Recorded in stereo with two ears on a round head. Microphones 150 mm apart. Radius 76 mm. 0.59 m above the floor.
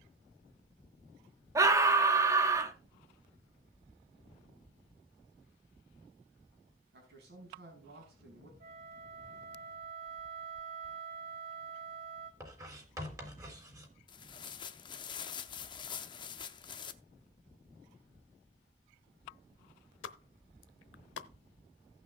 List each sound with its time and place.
1.6 s a scream: 20° right (ahead or behind), 0.7 m
6.9 s a man speaking: 65° right (ahead or behind), 4.5 m
8.6 s a flute: 60° right (ahead or behind), 2.5 m
12.4 s writing: 20° right (ahead or behind), 3.5 m
14.1 s tearing paper: 25° left (ahead or behind), 0.7 m
20.0 s a pop: 75° left (ahead or behind), 0.8 m